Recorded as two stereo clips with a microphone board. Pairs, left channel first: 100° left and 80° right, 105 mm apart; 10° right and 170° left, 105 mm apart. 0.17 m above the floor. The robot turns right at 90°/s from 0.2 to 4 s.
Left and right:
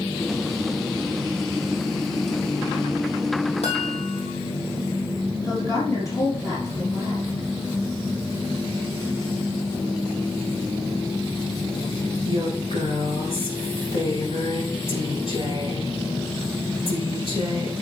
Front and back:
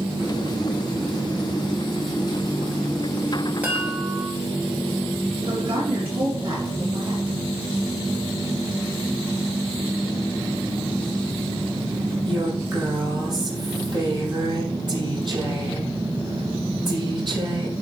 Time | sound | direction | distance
3.6 | a chime | 95° left | 3 m
5.4 | a woman speaking | 155° left | 5 m
12.2 | a woman speaking | 130° left | 6.5 m